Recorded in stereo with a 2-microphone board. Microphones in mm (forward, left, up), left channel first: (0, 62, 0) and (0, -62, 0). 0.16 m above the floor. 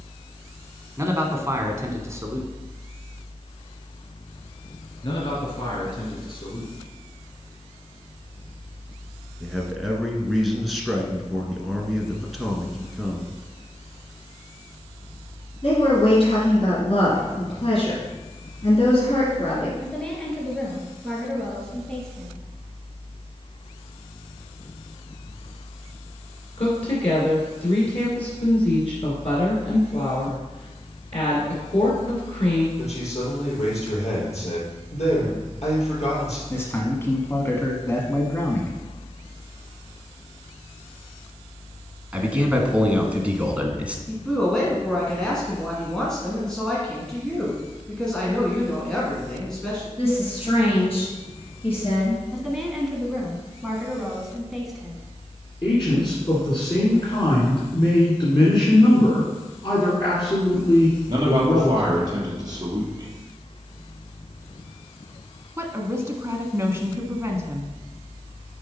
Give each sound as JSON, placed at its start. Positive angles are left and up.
{"t": 1.0, "sound": "a man speaking", "side_deg": -20, "distance_m": 1.1}
{"t": 5.0, "sound": "a man speaking", "side_deg": 40, "distance_m": 3.0}
{"t": 9.4, "sound": "a man speaking", "side_deg": 0, "distance_m": 1.5}
{"t": 15.6, "sound": "a woman speaking", "side_deg": 50, "distance_m": 2.0}
{"t": 19.8, "sound": "a woman speaking", "side_deg": 5, "distance_m": 3.0}
{"t": 26.6, "sound": "a woman speaking", "side_deg": 50, "distance_m": 2.5}
{"t": 32.8, "sound": "a man speaking", "side_deg": 60, "distance_m": 3.5}
{"t": 36.5, "sound": "a man speaking", "side_deg": 20, "distance_m": 1.0}
{"t": 42.1, "sound": "a man speaking", "side_deg": -10, "distance_m": 1.3}
{"t": 44.1, "sound": "a man speaking", "side_deg": 5, "distance_m": 1.8}
{"t": 50.0, "sound": "a woman speaking", "side_deg": 55, "distance_m": 3.5}
{"t": 52.3, "sound": "a woman speaking", "side_deg": 0, "distance_m": 1.6}
{"t": 55.6, "sound": "a man speaking", "side_deg": 40, "distance_m": 1.8}
{"t": 61.1, "sound": "a man speaking", "side_deg": -35, "distance_m": 3.0}
{"t": 65.6, "sound": "a woman speaking", "side_deg": -20, "distance_m": 1.2}